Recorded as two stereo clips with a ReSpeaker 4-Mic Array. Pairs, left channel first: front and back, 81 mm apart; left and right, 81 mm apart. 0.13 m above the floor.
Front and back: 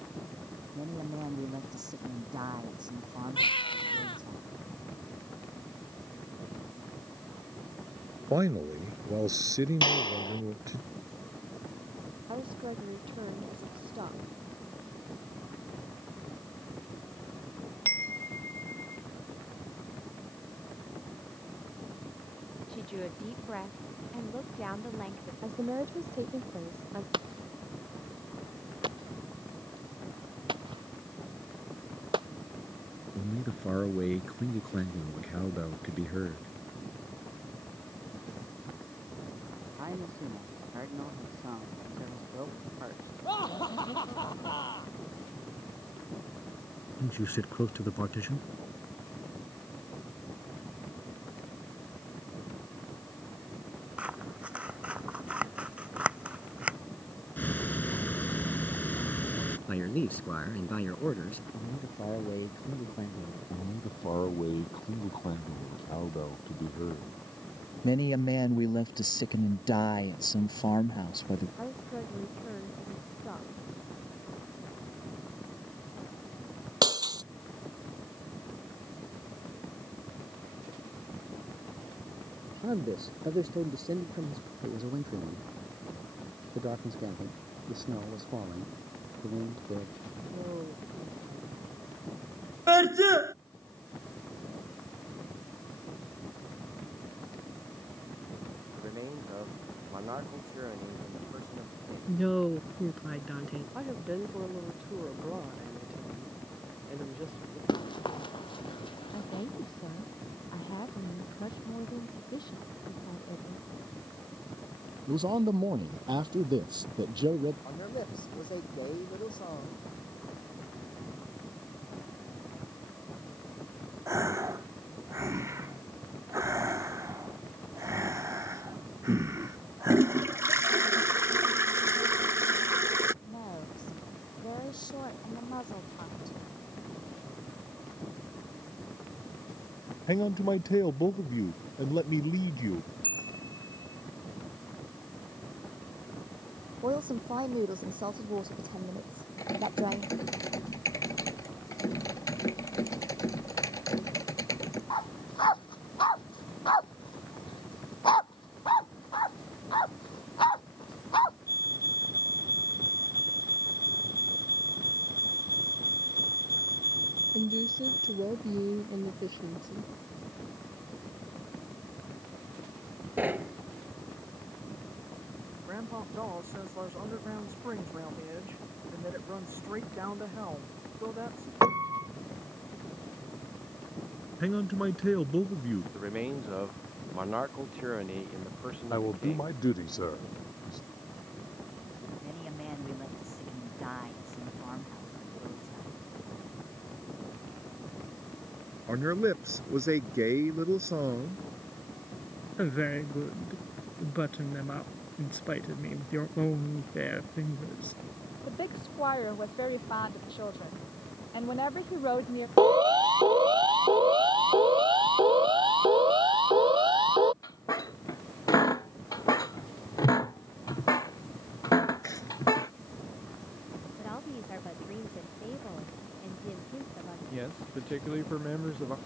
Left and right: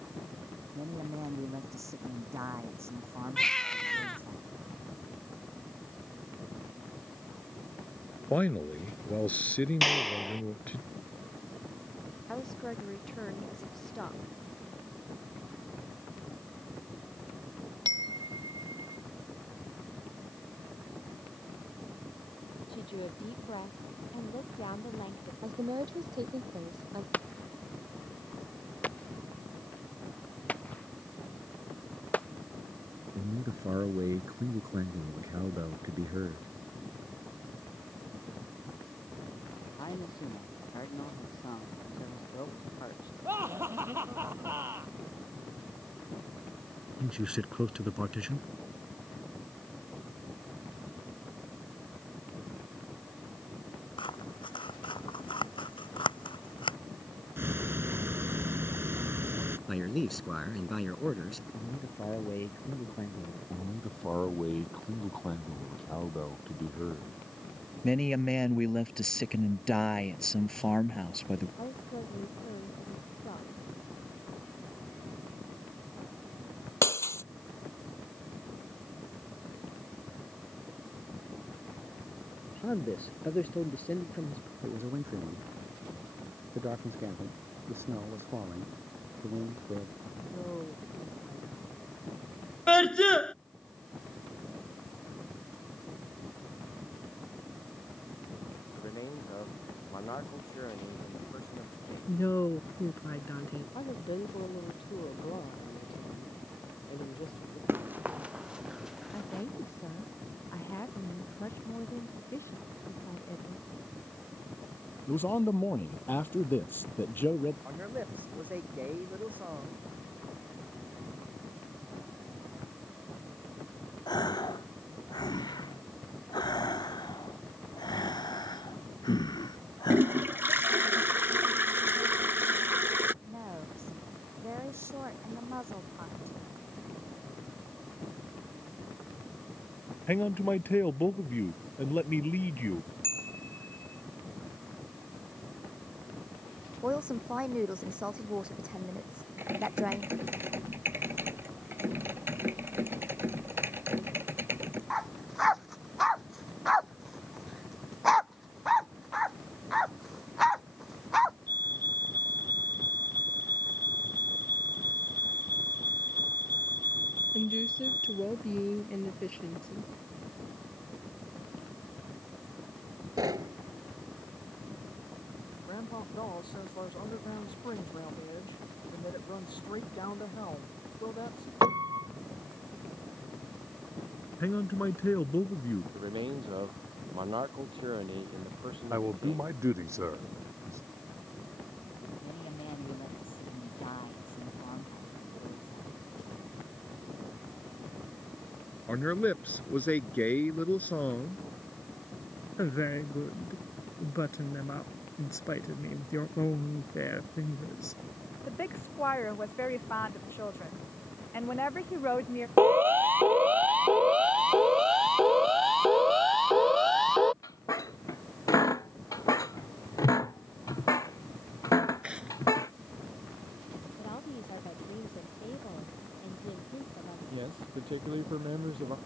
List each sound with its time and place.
0.8 s a man speaking: 135° right; by 4.4 s 155° right
3.4 s a baby crying: 5° left
8.3 s a man speaking: 155° left
9.8 s a clap: straight ahead
12.3 s a woman speaking: 175° left
17.9 s a chime: 60° right
22.7 s a woman speaking: 85° left
25.4 s a woman speaking: 120° right
27.1 s hammering: 165° left
33.1 s a man speaking: 85° right
39.8 s a man speaking: 130° left
43.2 s laughter: 30° right
47.0 s a man speaking: 20° right
54.0 s scissors: 105° left
57.4 s ticking: 50° right
59.7 s a man speaking: 5° left
61.5 s a man speaking: 30° left
63.5 s a man speaking: 10° left
67.8 s a man speaking: 10° left
71.6 s a woman speaking: 85° left
76.8 s breaking glass: 145° left
82.5 s a man speaking: 160° left
84.6 s a man speaking: 150° right
90.2 s a woman speaking: 170° left
92.7 s a scream: 165° left
98.8 s a man speaking: 135° left
102.1 s a woman speaking: 90° left
103.8 s a woman speaking: 105° left
107.7 s running footsteps: 25° right; by 109.4 s straight ahead
109.1 s a woman speaking: 30° left
115.1 s a man speaking: 155° left
117.7 s a man speaking: 20° right
124.1 s a gasp: 125° left
129.9 s a toilet flushing: 140° right
133.2 s a woman speaking: 30° right
140.1 s a man speaking: 25° left
143.0 s a chime: 155° left
146.8 s a woman speaking: 170° right
149.4 s typing on a keyboard: 35° right
154.9 s a dog barking: 5° right
161.5 s a fire alarm: 125° right
167.3 s a woman speaking: 165° left
173.2 s knocking: 115° right
175.7 s a woman speaking: 120° left
181.6 s a piano: 130° right
184.4 s a man speaking: 90° left
185.9 s a man speaking: 105° right
188.9 s a man speaking: 35° right
192.2 s a man speaking: 90° left
198.9 s a man speaking: 150° left
202.6 s a woman speaking: 65° left
208.5 s a woman speaking: 25° left
212.6 s a siren: 150° right; by 217.3 s 175° left
217.4 s a squeak: 45° left
222.0 s tearing paper: 20° right
224.0 s a woman speaking: 70° left
227.3 s a man speaking: 100° right